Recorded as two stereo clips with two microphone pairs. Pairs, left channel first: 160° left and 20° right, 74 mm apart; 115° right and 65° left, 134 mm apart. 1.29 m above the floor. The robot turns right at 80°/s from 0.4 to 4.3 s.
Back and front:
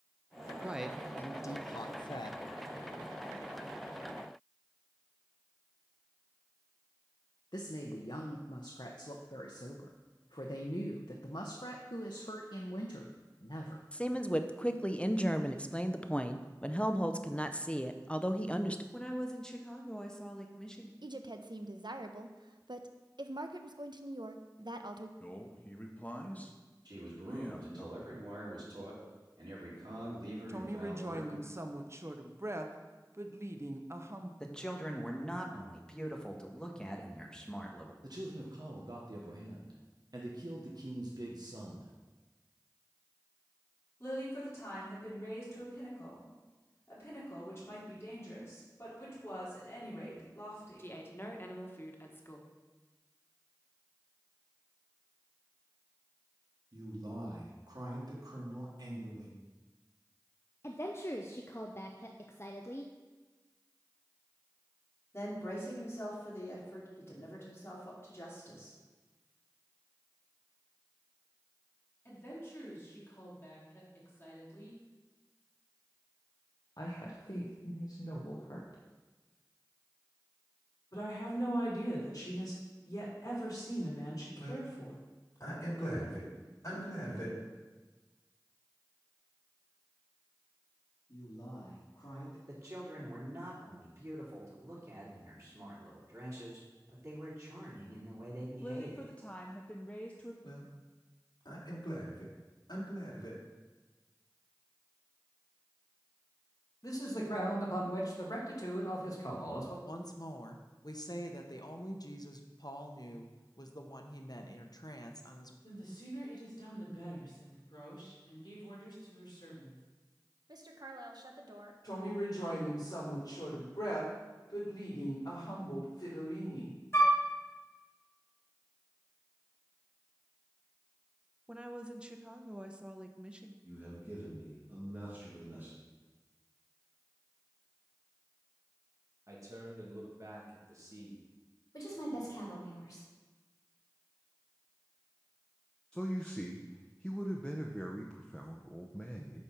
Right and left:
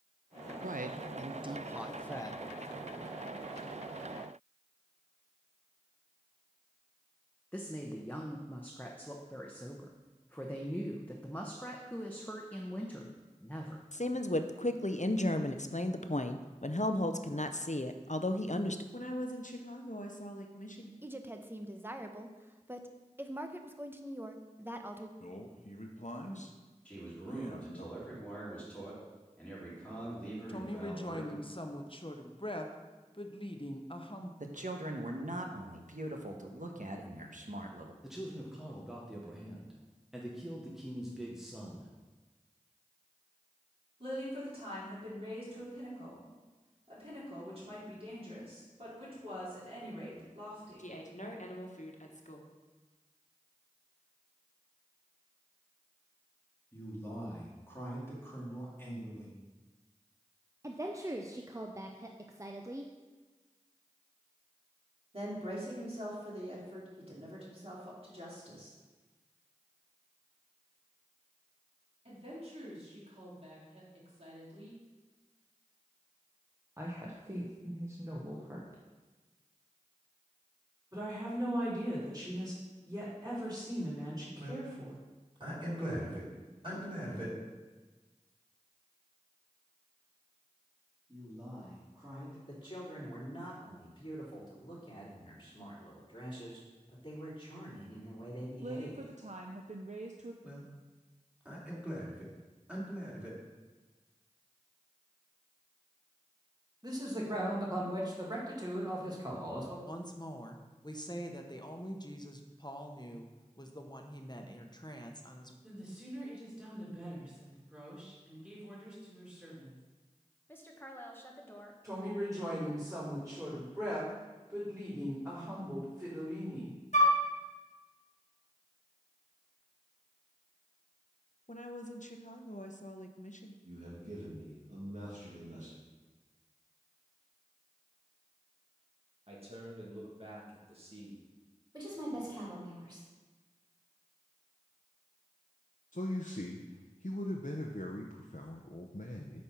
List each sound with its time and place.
0.6 s a man speaking: 50° left, 0.5 m; by 2.4 s 170° right, 0.5 m
7.5 s a woman speaking: 165° left, 0.7 m
13.9 s a woman speaking: 125° right, 0.5 m
18.9 s a woman speaking: 115° right, 0.9 m
21.0 s a woman speaking: 10° right, 0.7 m
25.2 s a man speaking: 130° right, 0.9 m
26.9 s a man speaking: 35° right, 3 m
30.5 s a woman speaking: 70° right, 0.8 m
34.4 s a man speaking: 80° left, 1.0 m
38.0 s a man speaking: 25° right, 1.1 m
44.0 s a woman speaking: 105° left, 4 m
50.8 s a woman speaking: 140° right, 1.1 m
56.7 s a man speaking: 45° right, 2 m
60.6 s a woman speaking: 120° left, 0.5 m
65.1 s a woman speaking: 105° left, 2.5 m
72.0 s a woman speaking: 105° left, 2.5 m
76.8 s a woman speaking: 130° left, 1.0 m
80.9 s a woman speaking: 125° left, 4.5 m
84.4 s a man speaking: 115° left, 4.5 m
91.1 s a man speaking: 135° left, 2 m
92.5 s a man speaking: 65° right, 3 m
98.6 s a woman speaking: 85° left, 0.6 m
100.4 s a man speaking: 145° left, 2.5 m
106.8 s a man speaking: 125° left, 1.8 m
109.8 s a woman speaking: 175° right, 0.8 m
115.6 s a woman speaking: 145° left, 4.5 m
120.5 s a woman speaking: 45° right, 1.1 m
121.8 s a woman speaking: 130° left, 4 m
126.9 s a flute: 145° right, 1.3 m
131.5 s a woman speaking: 95° right, 0.8 m
133.6 s a man speaking: 45° left, 1.9 m
139.3 s a man speaking: 25° left, 1.7 m
141.7 s a woman speaking: 120° left, 4 m
145.9 s a man speaking: 115° right, 0.6 m